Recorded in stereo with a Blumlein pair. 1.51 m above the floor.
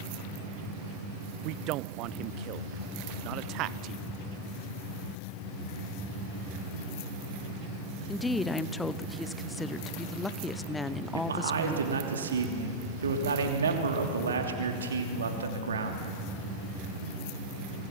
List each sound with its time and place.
1.4 s a man speaking: 40° right, 0.5 m
8.1 s a woman speaking: 10° left, 0.8 m
11.1 s a man speaking: 70° right, 2.5 m